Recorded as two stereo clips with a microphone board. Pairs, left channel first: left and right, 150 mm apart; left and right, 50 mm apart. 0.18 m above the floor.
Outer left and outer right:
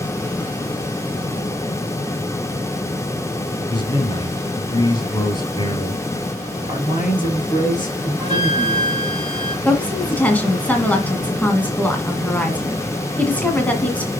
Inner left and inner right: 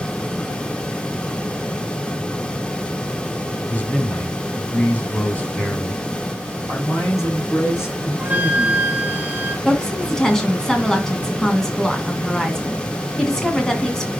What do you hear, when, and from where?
3.7 s a man speaking: 30° left (ahead or behind), 1.7 m
6.7 s a man speaking: 60° left (ahead or behind), 3 m
8.2 s a flute: 30° right (ahead or behind), 1.5 m
9.7 s a woman speaking: 10° left (ahead or behind), 1.9 m